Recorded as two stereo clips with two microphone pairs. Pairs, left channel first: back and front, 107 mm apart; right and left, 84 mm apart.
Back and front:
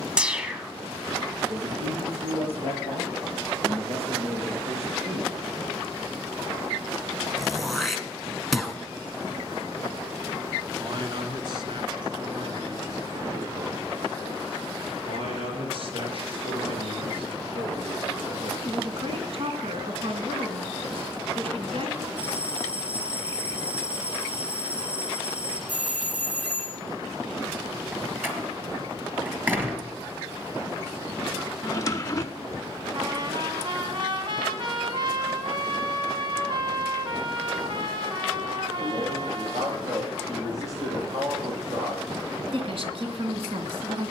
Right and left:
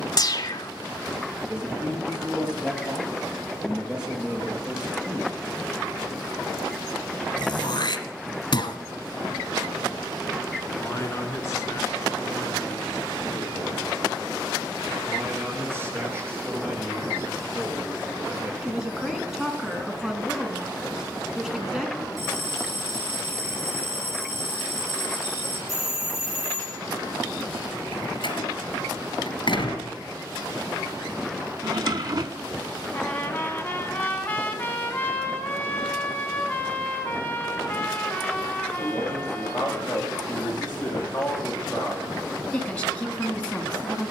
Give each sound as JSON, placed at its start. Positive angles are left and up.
{"t": 0.2, "sound": "a whoosh", "azimuth_deg": -80, "distance_m": 0.8}
{"t": 1.5, "sound": "a man speaking", "azimuth_deg": 10, "distance_m": 4.5}
{"t": 7.4, "sound": "throat clearing", "azimuth_deg": -90, "distance_m": 1.2}
{"t": 10.8, "sound": "a man speaking", "azimuth_deg": -40, "distance_m": 3.0}
{"t": 15.0, "sound": "a man speaking", "azimuth_deg": 30, "distance_m": 5.0}
{"t": 18.6, "sound": "a woman speaking", "azimuth_deg": 5, "distance_m": 3.0}
{"t": 22.2, "sound": "a bell", "azimuth_deg": 45, "distance_m": 7.0}
{"t": 25.7, "sound": "a doorbell", "azimuth_deg": 115, "distance_m": 1.8}
{"t": 27.9, "sound": "a door slam", "azimuth_deg": -75, "distance_m": 3.0}
{"t": 31.6, "sound": "a drawer", "azimuth_deg": 120, "distance_m": 0.7}
{"t": 32.9, "sound": "a trumpet", "azimuth_deg": -25, "distance_m": 2.0}
{"t": 38.8, "sound": "a man speaking", "azimuth_deg": -25, "distance_m": 7.0}
{"t": 42.5, "sound": "a woman speaking", "azimuth_deg": -20, "distance_m": 2.5}